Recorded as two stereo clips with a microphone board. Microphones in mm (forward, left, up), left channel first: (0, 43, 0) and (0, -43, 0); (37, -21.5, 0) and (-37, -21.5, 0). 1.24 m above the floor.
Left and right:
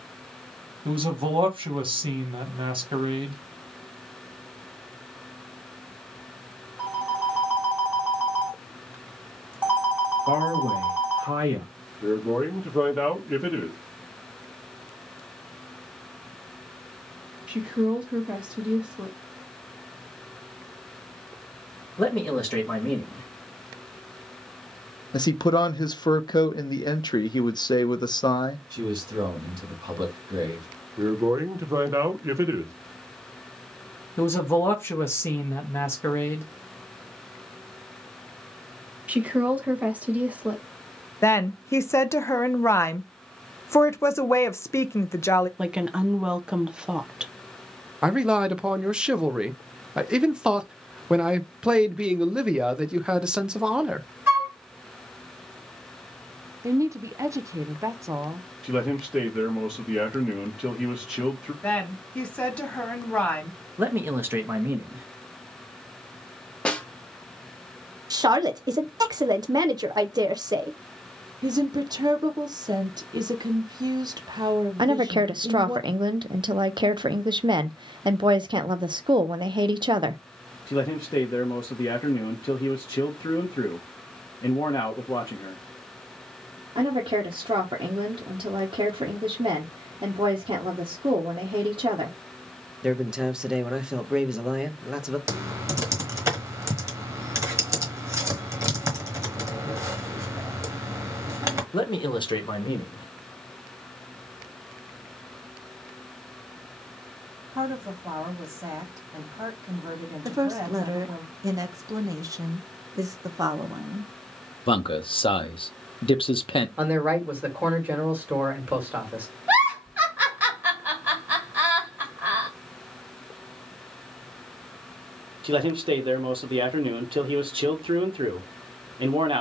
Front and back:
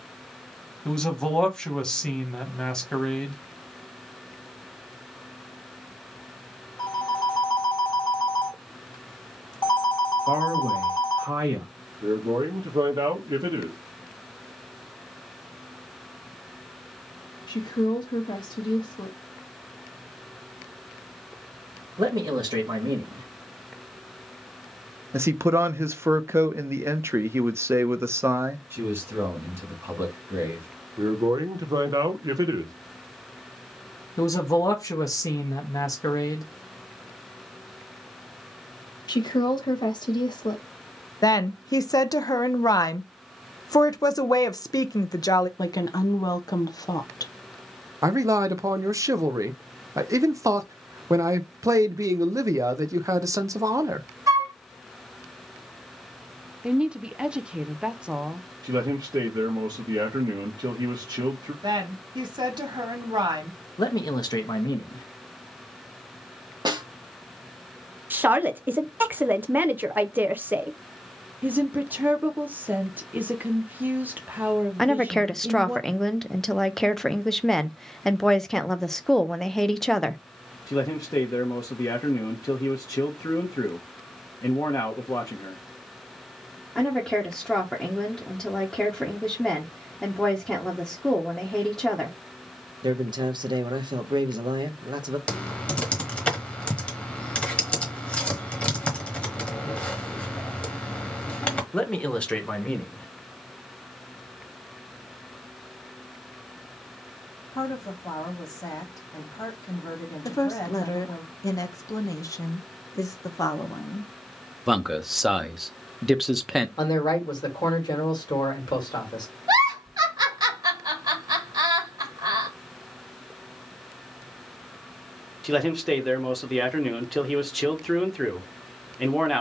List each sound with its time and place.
0.8 s a man speaking: 80° right, 1.3 m
6.8 s a phone ringing: 20° right, 1.6 m
10.3 s a man speaking: 140° right, 1.5 m
12.0 s a man speaking: straight behind, 1.3 m
17.5 s a woman speaking: 10° right, 1.2 m
22.0 s a man speaking: 165° left, 1.6 m
25.1 s a man speaking: 125° left, 0.5 m
28.7 s a man speaking: 125° right, 2 m
31.0 s a man speaking: 145° right, 0.7 m
34.2 s a man speaking: 30° left, 1.0 m
39.1 s a woman speaking: 15° right, 0.9 m
41.2 s a woman speaking: 30° left, 0.5 m
45.6 s a woman speaking: 10° right, 0.7 m
48.0 s a man speaking: 165° right, 0.6 m
54.3 s a flute: 145° right, 2 m
56.6 s a woman speaking: 110° right, 0.5 m
58.6 s a man speaking: straight behind, 1.2 m
61.6 s a woman speaking: 165° left, 1.8 m
63.8 s a man speaking: 25° right, 1.0 m
66.7 s a snare drum: 170° left, 0.8 m
68.1 s a woman speaking: 120° right, 0.5 m
71.4 s a woman speaking: 115° right, 0.6 m
74.8 s a woman speaking: 85° right, 0.6 m
80.7 s a man speaking: 45° left, 0.8 m
86.8 s a woman speaking: 85° right, 1.1 m
92.8 s a man speaking: 170° right, 0.8 m
95.3 s typing on a keyboard: 65° right, 1.2 m
101.7 s a man speaking: 75° left, 1.0 m
107.5 s a woman speaking: 35° right, 1.6 m
110.2 s a woman speaking: 40° right, 1.0 m
114.7 s a man speaking: 95° left, 0.6 m
116.8 s a man speaking: 20° right, 1.6 m
119.5 s a giggle: 160° right, 1.8 m
125.4 s a man speaking: 90° right, 1.1 m